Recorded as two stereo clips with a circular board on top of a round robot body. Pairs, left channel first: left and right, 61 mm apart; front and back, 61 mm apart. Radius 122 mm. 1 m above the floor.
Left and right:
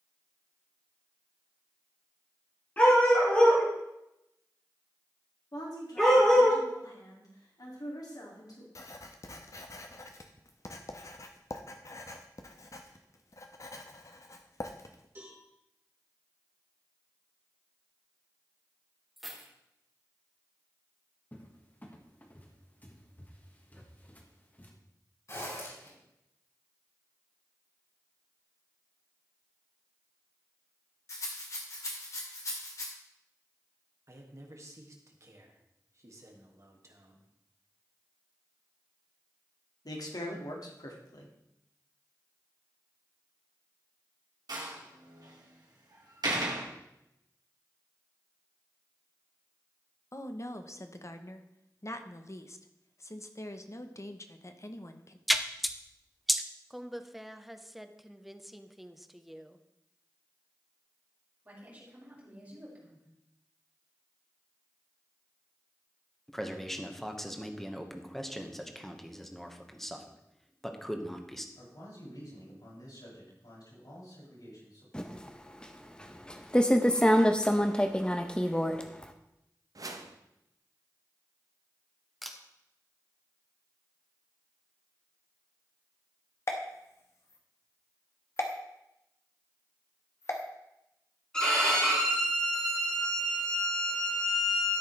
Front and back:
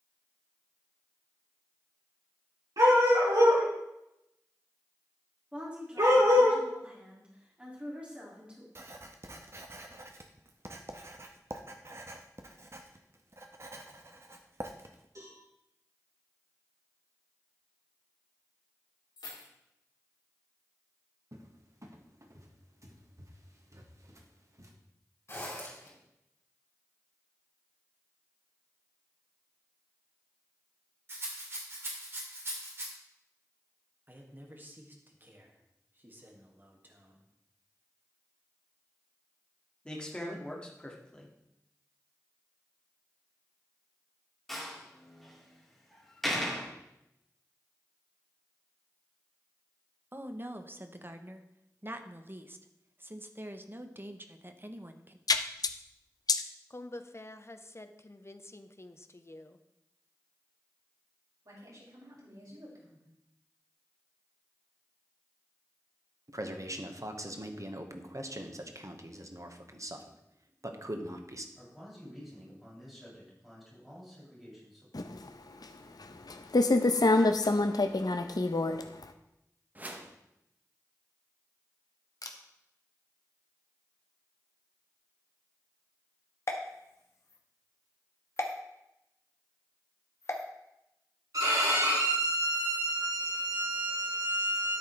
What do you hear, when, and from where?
2.8 s a dog barking: 155° left, 4 m; by 6.5 s 175° left, 6 m
5.5 s a woman speaking: 105° left, 2.5 m
8.8 s writing: 130° left, 0.7 m
15.2 s a cowbell: 150° right, 5.5 m
19.2 s keys jangling: 5° right, 2.0 m
21.3 s a cupboard door: 150° left, 1.7 m
25.3 s a zipper: 50° left, 5 m
31.1 s a rattle: 130° left, 2 m
34.1 s a man speaking: 125° right, 2 m
39.9 s a man speaking: 75° left, 2 m
44.5 s a door slam: 85° right, 2.5 m
50.1 s a woman speaking: 125° left, 1.0 m
55.3 s a splash: straight ahead, 0.6 m
56.7 s a woman speaking: 5° right, 1.0 m
61.5 s a woman speaking: 155° right, 5.5 m
66.3 s a man speaking: 175° left, 1.4 m
71.5 s a man speaking: 90° left, 7 m
74.9 s typing on a keyboard: 15° left, 0.6 m
79.8 s a whoosh: 115° right, 0.9 m
82.2 s a camera shutter: straight ahead, 1.3 m
86.5 s a pop: 45° left, 1.3 m
91.3 s a violin: 165° left, 6 m